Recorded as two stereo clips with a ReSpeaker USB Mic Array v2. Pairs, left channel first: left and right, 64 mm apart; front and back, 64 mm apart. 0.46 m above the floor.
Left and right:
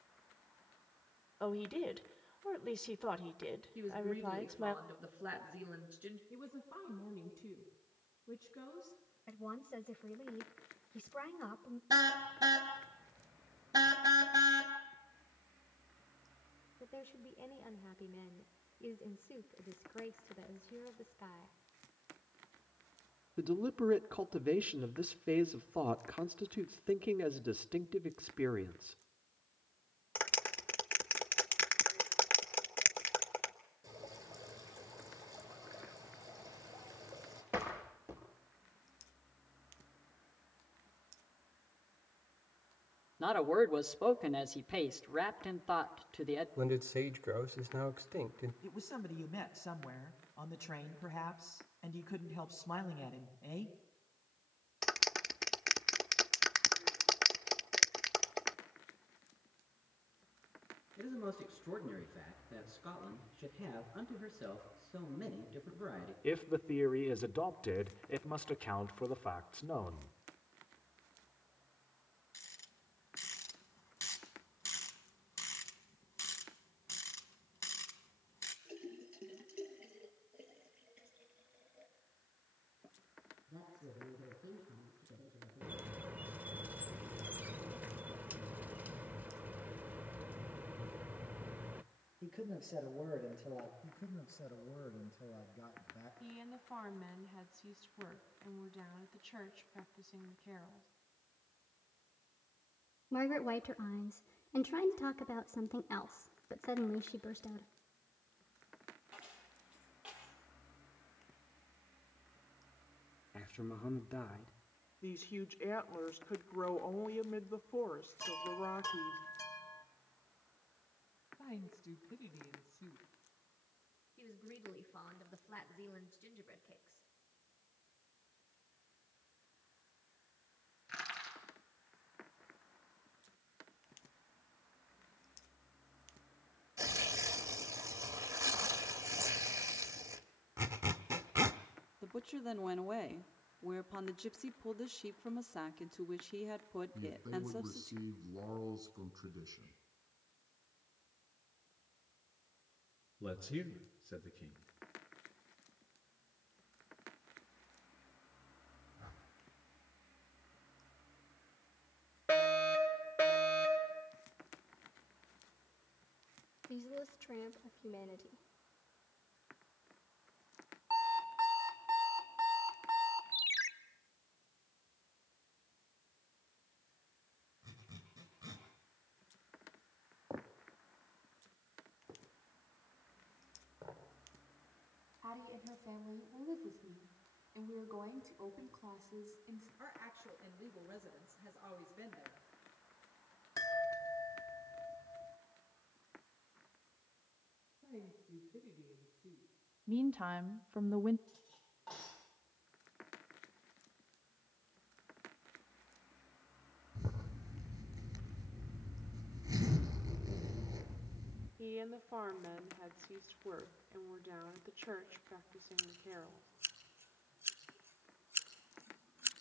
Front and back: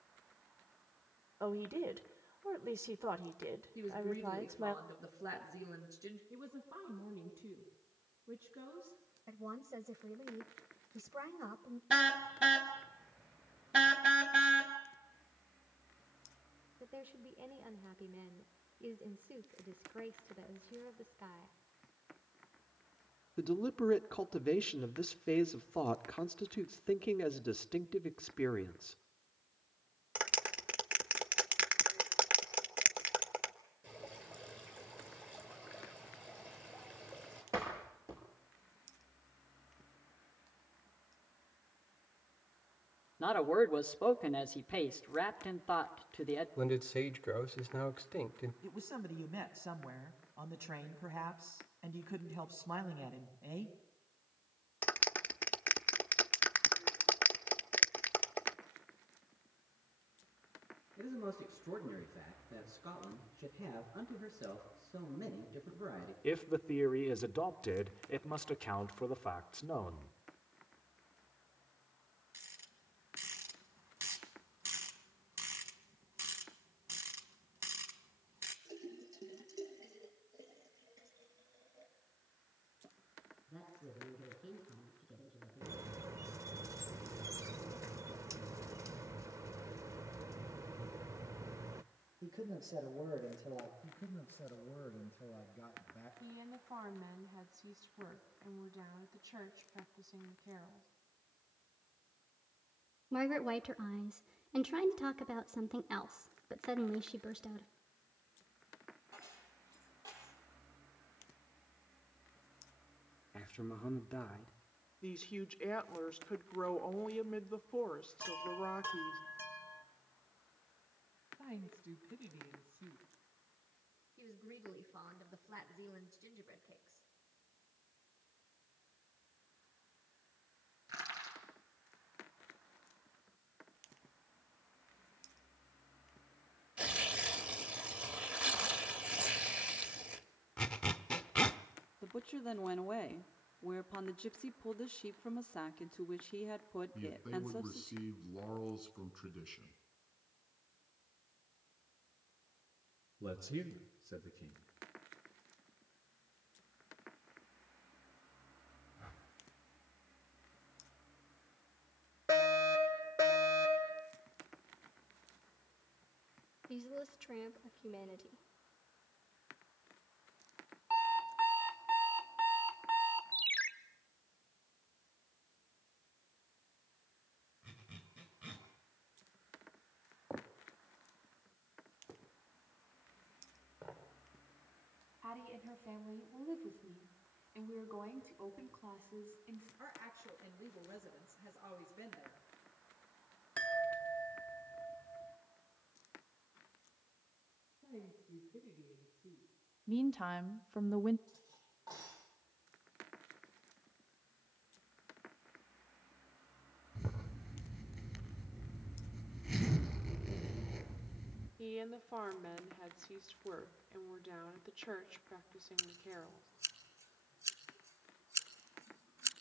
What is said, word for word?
"Oh, he did, or at least he thought he did," He was I greedily replied, smiling. fond of the flat Zealand ginger. It was a fine morning, too. Which goes? At once, as if relieved, he sprang up and... That there should be any unhappy men is in sooth a disgrace to the azure of the sky. The deliberate cultivation of this phase of thought constitutes thinking as a distinctive experience. Not a word was spoken as he paced, wrapped in thought, to the edge. Splendid sage-grouse is now extinct. And it was somebody you met somewhere, on the train perhaps, and you couldn't help smiling at him, eh? It is a most extraordinary fact that Scotland should have unto herself so many different varieties. If the theory is adopted, it must account for the facts known. He couldn't have said a word until I... He couldn't have said a word until I got back. He and the farm men had ceased work and were down at the church practicing the carol. Margaret wiped her eyes and tried to talk about something else, but suddenly she burst out. After Muhammad died, these huge antlers could grow only amid the forests of the Rockies. Fine stupidity ensued. He was greedily fond of the flat Zealand gingerbread cakes. The butcher then went away, whereupon the gypsy pulled the sheep from a sack into which he had put Yet it, they and would substituted receive laurels from tradition. "Let's hear," said the king. Ceaseless tramp of humanity. Addie and her family will live with me, and we are going to open classes in... Our actual and legal residence has always been there. Fine stupidity ensued. Meantime, from the wind... He and the farm men had ceased work and were down at the church practicing the carol.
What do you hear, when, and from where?
1.4 s a woman speaking: 170° left, 1.5 m
3.8 s a woman speaking: 160° right, 5 m
6.3 s a woman speaking: 140° left, 5 m
9.3 s a woman speaking: 160° left, 2 m
11.9 s a car horn: 105° right, 3 m
16.8 s a woman speaking: 130° left, 1.3 m
23.4 s a man speaking: 50° right, 0.8 m
30.1 s a clap: 130° left, 1.2 m
33.8 s dripping: 120° right, 8 m
37.5 s a door slam: 145° right, 7.5 m
43.2 s a man speaking: 15° right, 0.9 m
46.6 s a man speaking: 75° right, 1.1 m
48.6 s a man speaking: 130° left, 3.5 m
54.8 s a clap: 10° left, 0.7 m
61.0 s a man speaking: 170° right, 7.5 m
66.2 s a man speaking: 50° left, 1.2 m
72.3 s a rattle: 135° left, 2 m
78.7 s a splash: 160° right, 5.5 m
83.5 s a woman speaking: 105° right, 7.5 m
85.6 s a squeak: 150° right, 0.5 m
92.2 s a man speaking: 170° right, 8 m
93.8 s a man speaking: 60° left, 2.5 m
96.2 s a woman speaking: 175° left, 3.5 m
103.1 s a woman speaking: 105° left, 1.1 m
109.1 s keys jangling: 165° right, 9.5 m
113.3 s a man speaking: 55° left, 1.0 m
115.0 s a woman speaking: 65° left, 0.9 m
118.2 s a chime: 125° left, 3 m
121.4 s a woman speaking: 120° left, 3 m
124.2 s a woman speaking: 145° left, 4.5 m
130.9 s crushing: 175° left, 8.5 m
136.8 s tearing paper: 110° right, 1.6 m
140.6 s a zipper: 70° right, 0.9 m
142.0 s a woman speaking: 15° right, 0.8 m
146.9 s a man speaking: 105° right, 4 m
153.2 s a man speaking: 170° left, 5.5 m
159.0 s a whoosh: 115° right, 8.5 m
162.3 s a fire alarm: 150° left, 9.5 m
166.7 s a woman speaking: 100° left, 1.6 m
170.9 s an alarm clock: 120° right, 2 m
173.3 s a ringtone: 60° left, 1.0 m
177.6 s a zipper: 115° right, 6 m
180.3 s footsteps: 115° right, 1.3 m; by 184.0 s 120° right, 6 m
185.2 s a woman speaking: 125° right, 4 m
189.8 s a woman speaking: 145° right, 6 m
193.6 s a chime: 65° left, 2.5 m
197.8 s a woman speaking: 165° right, 9.5 m
199.9 s a woman speaking: 85° right, 0.7 m
201.3 s cutlery clinking: 170° left, 9 m
206.9 s a zipper: 95° right, 4 m
211.6 s a woman speaking: 105° right, 1.4 m
215.8 s scissors: 140° right, 1.4 m